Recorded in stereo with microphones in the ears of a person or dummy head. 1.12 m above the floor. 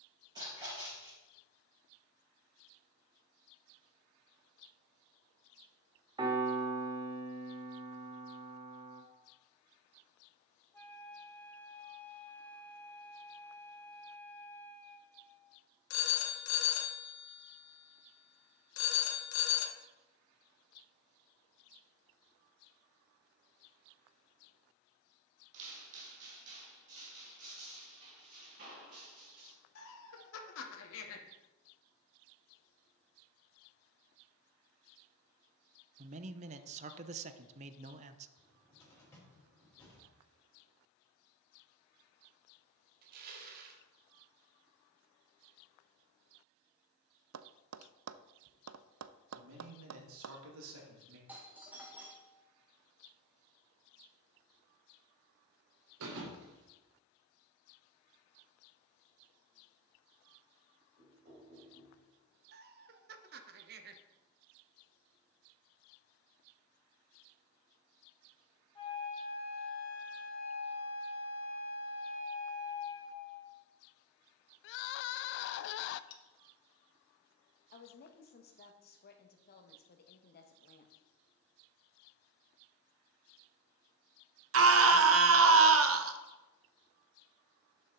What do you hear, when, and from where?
0.3 s a splash: 25° right (ahead or behind), 5 m
6.2 s a piano: 25° right (ahead or behind), 1.2 m
10.7 s a flute: 15° left (ahead or behind), 0.7 m
15.9 s a phone ringing: 85° left, 1.6 m
25.5 s footsteps: 35° right (ahead or behind), 3 m
29.8 s laughter: 80° left, 1.9 m
36.0 s a man speaking: 30° right (ahead or behind), 0.7 m
38.4 s a cupboard door: 20° left (ahead or behind), 4.5 m
43.0 s crushing: 45° right (ahead or behind), 1.7 m
47.3 s tapping: 75° right (ahead or behind), 0.5 m
49.3 s a man speaking: 70° right (ahead or behind), 3.5 m
51.3 s a doorbell: 15° right (ahead or behind), 1.2 m
56.0 s a thud: 65° right (ahead or behind), 2.5 m
61.0 s knocking: 35° right (ahead or behind), 4.5 m
62.5 s laughter: 50° right (ahead or behind), 0.9 m
68.8 s a flute: 20° left (ahead or behind), 2 m
74.6 s crying: 70° left (ahead or behind), 0.5 m
76.1 s a bell: 70° left (ahead or behind), 1.4 m
77.7 s a woman speaking: 40° left (ahead or behind), 1.5 m
84.5 s a scream: 65° right (ahead or behind), 1.0 m